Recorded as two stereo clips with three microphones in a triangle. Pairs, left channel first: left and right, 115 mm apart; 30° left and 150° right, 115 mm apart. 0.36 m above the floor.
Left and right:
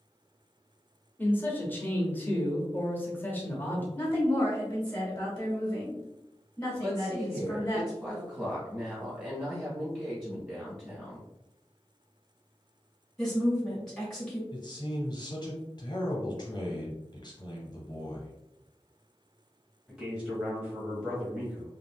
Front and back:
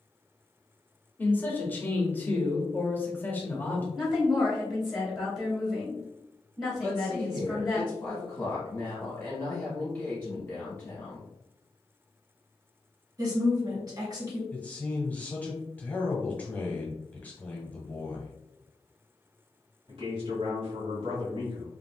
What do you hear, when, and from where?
1.2 s a man speaking: 60° left, 0.8 m
4.0 s a woman speaking: 130° left, 1.5 m
6.8 s a woman speaking: 30° right, 1.4 m
13.2 s a woman speaking: 175° left, 1.8 m
14.5 s a man speaking: 100° left, 1.2 m
19.9 s a man speaking: 170° right, 1.7 m